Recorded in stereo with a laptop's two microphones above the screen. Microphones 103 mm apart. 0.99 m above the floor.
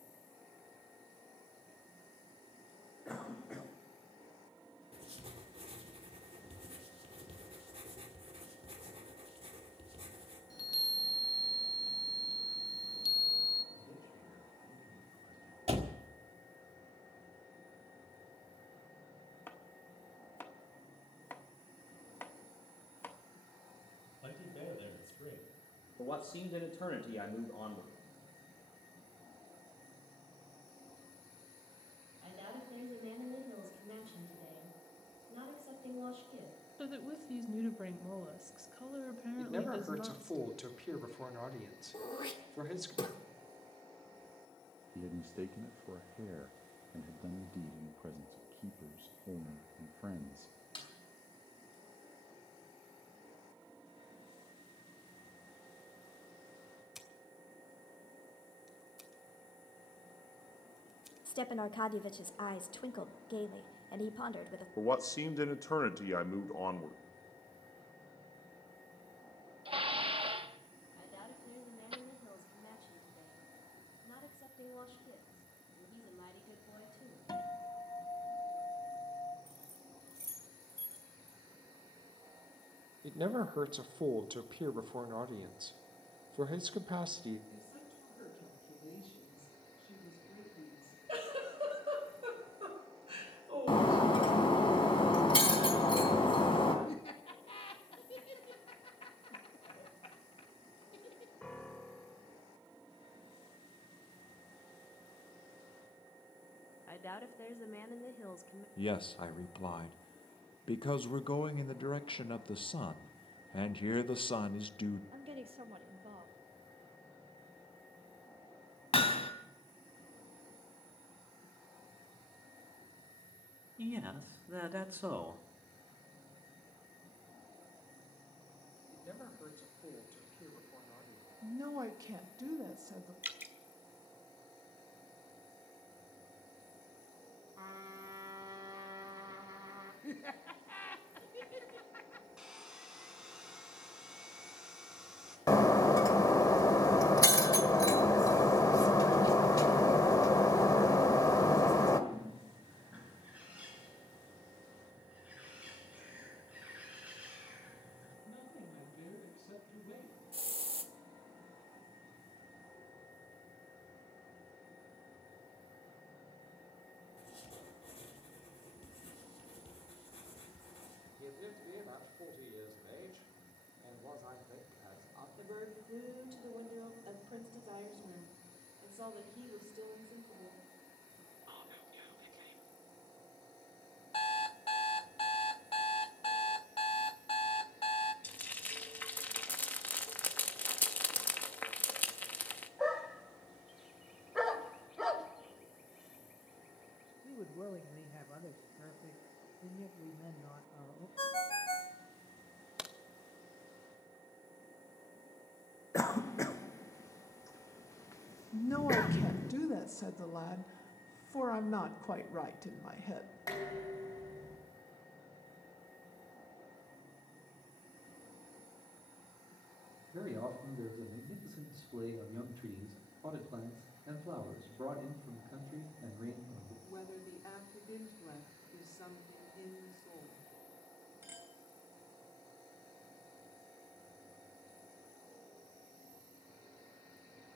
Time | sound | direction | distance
3.0 | a cough | 15° left (ahead or behind) | 2.5 m
4.9 | writing | 75° right (ahead or behind) | 2.5 m
10.5 | a chime | 40° left (ahead or behind) | 1.3 m
13.7 | a man speaking | 45° left (ahead or behind) | 5 m
15.7 | a door slam | 80° right | 1.5 m
19.5 | chopping | 20° left (ahead or behind) | 0.7 m
24.2 | a man speaking | 75° left (ahead or behind) | 5.5 m
26.0 | a man speaking | 55° left (ahead or behind) | 1.4 m
32.2 | a woman speaking | 80° right | 4.5 m
36.8 | a woman speaking | 5° right (ahead or behind) | 1.0 m
39.4 | a man speaking | centre (ahead or behind) | 2.5 m
41.9 | throat clearing | 50° left (ahead or behind) | 1.4 m
45.0 | a man speaking | 20° right (ahead or behind) | 0.7 m
50.8 | a snare drum | 55° left (ahead or behind) | 4.5 m
57.0 | scissors | 5° right (ahead or behind) | 2.5 m
61.2 | a woman speaking | 50° left (ahead or behind) | 0.8 m
64.8 | a man speaking | 30° left (ahead or behind) | 0.8 m
69.7 | dishes clattering | 60° right (ahead or behind) | 0.7 m
71.0 | a woman speaking | 50° left (ahead or behind) | 2 m
77.3 | a guitar | 45° left (ahead or behind) | 1.8 m
79.5 | keys jangling | 40° left (ahead or behind) | 4.5 m
83.0 | a man speaking | 50° right (ahead or behind) | 0.9 m
87.5 | a woman speaking | 65° left (ahead or behind) | 8.5 m
91.1 | a giggle | 70° right (ahead or behind) | 4.5 m
93.7 | breaking glass | 55° left (ahead or behind) | 3 m
96.8 | laughter | 65° left (ahead or behind) | 1.7 m
101.4 | a piano | 10° left (ahead or behind) | 3 m
106.9 | a woman speaking | 25° left (ahead or behind) | 0.8 m
108.8 | a man speaking | 55° left (ahead or behind) | 0.7 m
115.1 | a woman speaking | 65° right (ahead or behind) | 1.1 m
118.9 | hammering | 70° left (ahead or behind) | 2.0 m
123.8 | a man speaking | 20° right (ahead or behind) | 1.6 m
128.9 | a man speaking | 20° left (ahead or behind) | 2 m
131.4 | a woman speaking | 35° right (ahead or behind) | 1.3 m
133.2 | dripping | 20° right (ahead or behind) | 1.2 m
137.6 | a trumpet | 35° right (ahead or behind) | 1.9 m
140.0 | laughter | 20° left (ahead or behind) | 1.8 m
142.4 | sawing | 5° right (ahead or behind) | 2 m
145.5 | breaking glass | 35° left (ahead or behind) | 1.4 m
152.1 | a bird | 15° right (ahead or behind) | 3.5 m
158.2 | a man speaking | 85° left | 8.5 m
160.3 | a hiss | 65° right (ahead or behind) | 1.0 m
167.2 | writing | 75° left (ahead or behind) | 3 m
171.2 | a man speaking | 45° right (ahead or behind) | 3 m
175.4 | a woman speaking | 65° right (ahead or behind) | 3.5 m
181.5 | whispering | 45° right (ahead or behind) | 1.1 m
184.1 | an alarm clock | 65° left (ahead or behind) | 0.6 m
188.2 | frying | 15° left (ahead or behind) | 0.6 m
192.8 | a dog barking | 5° right (ahead or behind) | 1.8 m
197.2 | a man speaking | 20° left (ahead or behind) | 0.9 m
201.2 | a ringtone | 60° left (ahead or behind) | 1.0 m
202.8 | a crack | 10° right (ahead or behind) | 0.6 m
205.9 | a cough | 30° left (ahead or behind) | 0.8 m
208.5 | a woman speaking | 30° left (ahead or behind) | 1.6 m
213.5 | dishes clattering | 35° left (ahead or behind) | 4 m
220.1 | a man speaking | 45° right (ahead or behind) | 2.5 m
226.8 | a woman speaking | 35° left (ahead or behind) | 2 m
231.2 | a clink | 25° right (ahead or behind) | 2.5 m